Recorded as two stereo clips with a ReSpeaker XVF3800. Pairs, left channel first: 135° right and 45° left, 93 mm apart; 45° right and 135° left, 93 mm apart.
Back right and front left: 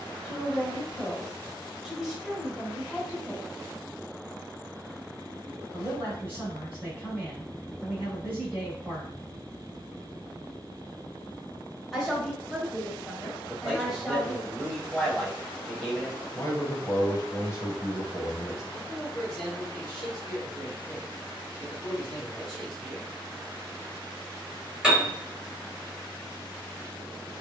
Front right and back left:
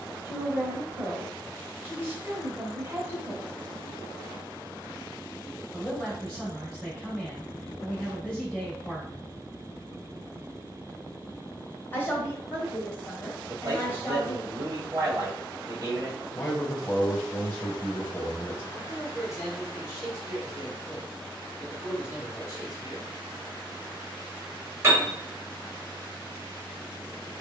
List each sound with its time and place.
0.2 s a woman speaking: 125° left, 0.9 m
5.7 s a man speaking: 15° left, 1.2 m
11.9 s a woman speaking: 40° right, 0.9 m
13.5 s a man speaking: 125° left, 1.2 m
16.4 s a man speaking: 90° right, 1.2 m
18.7 s a man speaking: 35° right, 1.7 m
24.8 s a piano: 120° left, 1.1 m